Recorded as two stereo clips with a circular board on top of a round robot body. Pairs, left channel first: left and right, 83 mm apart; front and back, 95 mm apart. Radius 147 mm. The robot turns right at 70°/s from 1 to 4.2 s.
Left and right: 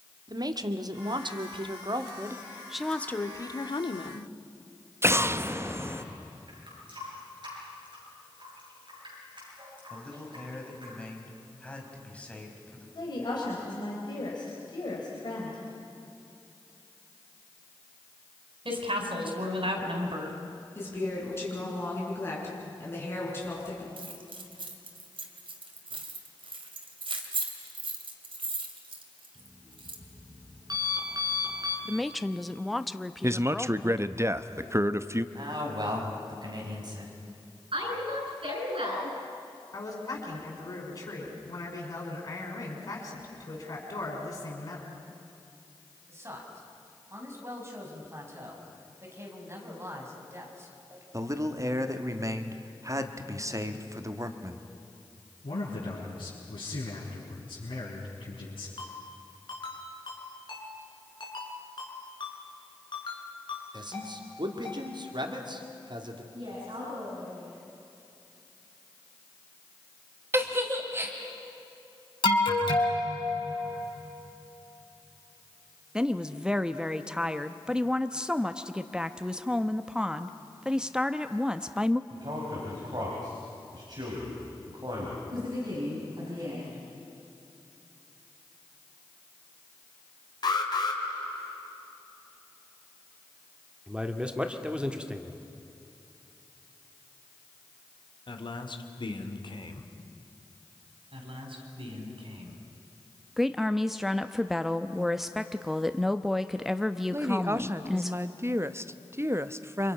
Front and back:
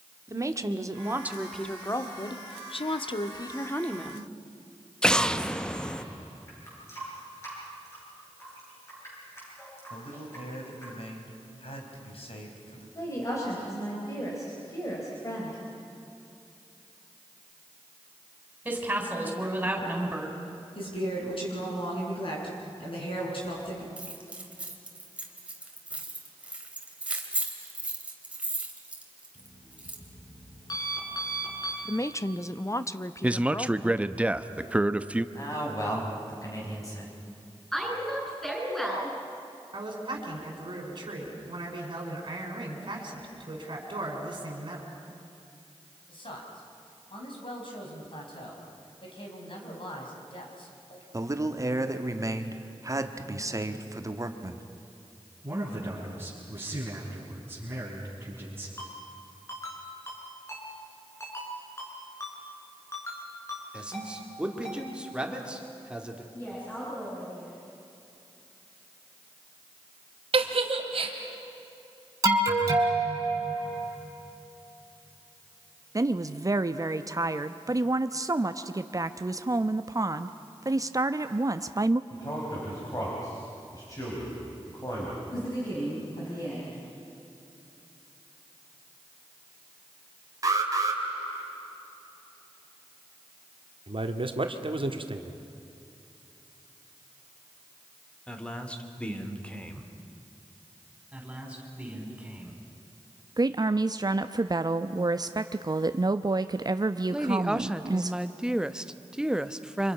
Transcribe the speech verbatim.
The matron doesn't want to repeat her girlhood. She wants to repeat her honeymoon. The little air that remained had to be saved. Lady Ushant is my dearest, dearest friend. His castles were without number. His beard, which had grown long in neglect, and the hair which fell thick. The matron doesn't want to repeat his much regretted death occurred a few. Oh well, what can Indian say? I look very well. I was whacking at the root of a tree when I beheld an iron ring fastened to a trapdoor of the same metal. Besides, on this well-chosen plateau, the cable never lies at depths. The little air that remained had to be saved for the workmen. One of the daughters was soon afterwards married to Jinsen. Pheasants, wood pigeons, rabbits, has it? Yes, I'll go over Then he was very, very tired, but he wanted so much to get back to his home in the pond that he started at once by moving. He talked of his crops, his children, the climate. It was the beginning of the end. You might have missed much that was interesting. At last, the end came. At last, the end came. Great armies drawn up for battle were a spectacle that no boy could ever view calmly. Lady Ushant is my dearest, dearest friend.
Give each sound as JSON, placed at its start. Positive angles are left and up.
{"t": 0.3, "sound": "a woman speaking", "azimuth_deg": -125, "distance_m": 1.5}
{"t": 5.0, "sound": "an explosion", "azimuth_deg": -75, "distance_m": 0.9}
{"t": 6.5, "sound": "a running tap", "azimuth_deg": -65, "distance_m": 9.0}
{"t": 9.9, "sound": "a man speaking", "azimuth_deg": 15, "distance_m": 4.5}
{"t": 12.9, "sound": "a woman speaking", "azimuth_deg": 60, "distance_m": 4.0}
{"t": 18.6, "sound": "a woman speaking", "azimuth_deg": -105, "distance_m": 4.5}
{"t": 20.8, "sound": "a woman speaking", "azimuth_deg": 30, "distance_m": 8.5}
{"t": 24.0, "sound": "keys jangling", "azimuth_deg": -100, "distance_m": 2.5}
{"t": 29.4, "sound": "an alarm clock", "azimuth_deg": -50, "distance_m": 5.5}
{"t": 31.9, "sound": "a woman speaking", "azimuth_deg": 0, "distance_m": 0.9}
{"t": 33.2, "sound": "a man speaking", "azimuth_deg": -110, "distance_m": 0.9}
{"t": 35.4, "sound": "a man speaking", "azimuth_deg": -55, "distance_m": 6.0}
{"t": 37.7, "sound": "a woman speaking", "azimuth_deg": -85, "distance_m": 9.5}
{"t": 39.7, "sound": "a man speaking", "azimuth_deg": 140, "distance_m": 5.5}
{"t": 46.1, "sound": "a man speaking", "azimuth_deg": -30, "distance_m": 5.0}
{"t": 51.1, "sound": "a man speaking", "azimuth_deg": -130, "distance_m": 1.7}
{"t": 55.4, "sound": "a man speaking", "azimuth_deg": 115, "distance_m": 5.5}
{"t": 58.8, "sound": "a ringtone", "azimuth_deg": 60, "distance_m": 5.0}
{"t": 63.7, "sound": "a man speaking", "azimuth_deg": -100, "distance_m": 2.5}
{"t": 66.3, "sound": "a woman speaking", "azimuth_deg": -70, "distance_m": 7.5}
{"t": 70.3, "sound": "a giggle", "azimuth_deg": -155, "distance_m": 1.5}
{"t": 72.2, "sound": "an alarm", "azimuth_deg": 125, "distance_m": 5.0}
{"t": 76.0, "sound": "a woman speaking", "azimuth_deg": -165, "distance_m": 0.9}
{"t": 82.1, "sound": "a man speaking", "azimuth_deg": -55, "distance_m": 5.5}
{"t": 85.3, "sound": "a woman speaking", "azimuth_deg": -50, "distance_m": 6.5}
{"t": 90.4, "sound": "an alarm", "azimuth_deg": 125, "distance_m": 3.0}
{"t": 93.9, "sound": "a man speaking", "azimuth_deg": -165, "distance_m": 1.9}
{"t": 98.3, "sound": "a man speaking", "azimuth_deg": 80, "distance_m": 2.5}
{"t": 101.1, "sound": "a man speaking", "azimuth_deg": -100, "distance_m": 5.0}
{"t": 103.4, "sound": "a woman speaking", "azimuth_deg": -175, "distance_m": 0.7}
{"t": 107.1, "sound": "a woman speaking", "azimuth_deg": -105, "distance_m": 0.9}